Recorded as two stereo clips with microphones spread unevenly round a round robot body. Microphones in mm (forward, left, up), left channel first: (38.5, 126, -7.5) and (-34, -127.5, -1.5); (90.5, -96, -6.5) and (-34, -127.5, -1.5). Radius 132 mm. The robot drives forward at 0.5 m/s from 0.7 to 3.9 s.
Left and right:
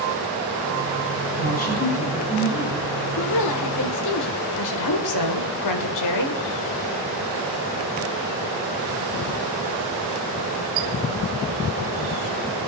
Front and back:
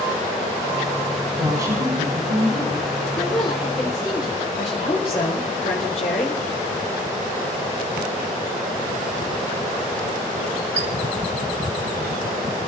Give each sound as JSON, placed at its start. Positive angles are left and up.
{"t": 1.4, "sound": "a woman speaking", "azimuth_deg": 130, "distance_m": 5.0}
{"t": 3.0, "sound": "a woman speaking", "azimuth_deg": 65, "distance_m": 1.7}
{"t": 4.6, "sound": "a woman speaking", "azimuth_deg": 70, "distance_m": 1.8}
{"t": 10.8, "sound": "a squeak", "azimuth_deg": -130, "distance_m": 1.4}